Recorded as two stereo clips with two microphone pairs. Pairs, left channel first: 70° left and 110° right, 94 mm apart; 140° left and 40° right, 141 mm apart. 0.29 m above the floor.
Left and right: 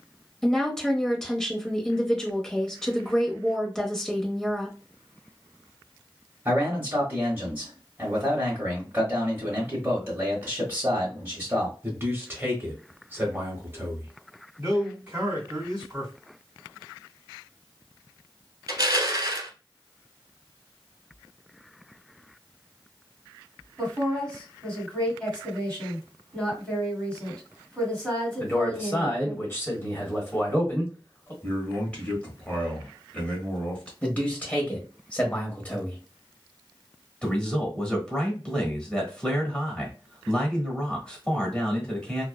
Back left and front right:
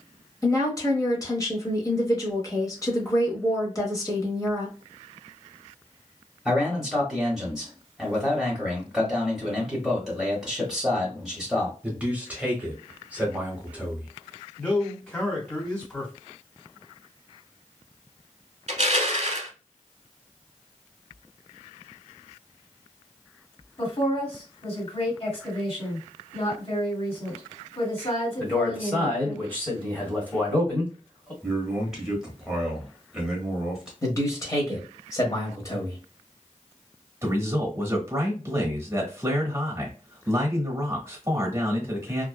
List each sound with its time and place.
0.4 s a woman speaking: 140° left, 0.9 m
6.5 s a man speaking: 125° right, 0.9 m
11.8 s a man speaking: 100° right, 1.0 m
14.6 s a man speaking: 170° right, 1.7 m
18.7 s crushing: 70° right, 0.9 m
23.8 s a woman speaking: 145° left, 1.8 m
28.4 s a man speaking: 75° left, 1.5 m
31.4 s a man speaking: 35° left, 1.1 m
34.0 s a man speaking: 120° left, 1.1 m
37.2 s a man speaking: 5° left, 1.0 m